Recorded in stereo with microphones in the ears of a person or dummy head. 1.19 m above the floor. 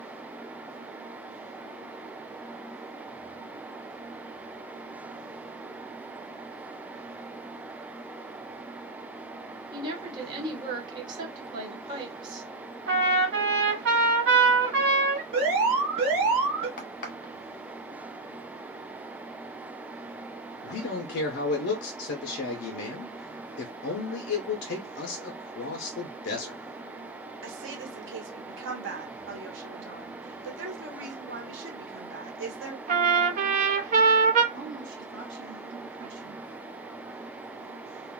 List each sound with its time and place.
9.7 s a woman speaking: 25° right (ahead or behind), 1.2 m
12.9 s a trumpet: 60° right (ahead or behind), 1.7 m
15.3 s an alarm: 25° right (ahead or behind), 1.5 m
16.8 s a crack: 55° left (ahead or behind), 0.8 m
20.6 s a man speaking: 55° left (ahead or behind), 0.5 m
27.4 s a woman speaking: 70° right (ahead or behind), 1.3 m
32.9 s a trumpet: 40° right (ahead or behind), 0.7 m
34.5 s a woman speaking: 75° right (ahead or behind), 1.7 m